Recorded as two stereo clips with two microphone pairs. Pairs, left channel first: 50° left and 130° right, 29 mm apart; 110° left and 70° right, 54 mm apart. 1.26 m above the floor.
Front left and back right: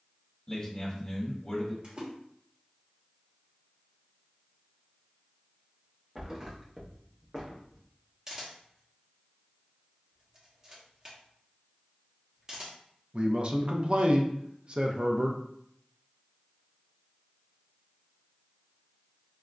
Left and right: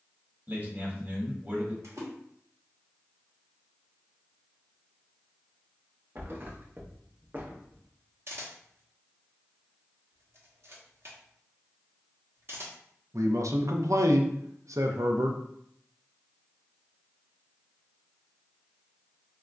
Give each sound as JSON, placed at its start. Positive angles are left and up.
{"t": 0.5, "sound": "a man speaking", "azimuth_deg": -20, "distance_m": 1.1}
{"t": 1.8, "sound": "a splash", "azimuth_deg": -80, "distance_m": 1.1}
{"t": 6.2, "sound": "a thud", "azimuth_deg": -75, "distance_m": 0.7}
{"t": 8.3, "sound": "a camera shutter", "azimuth_deg": -70, "distance_m": 1.0}
{"t": 13.1, "sound": "a man speaking", "azimuth_deg": -85, "distance_m": 0.5}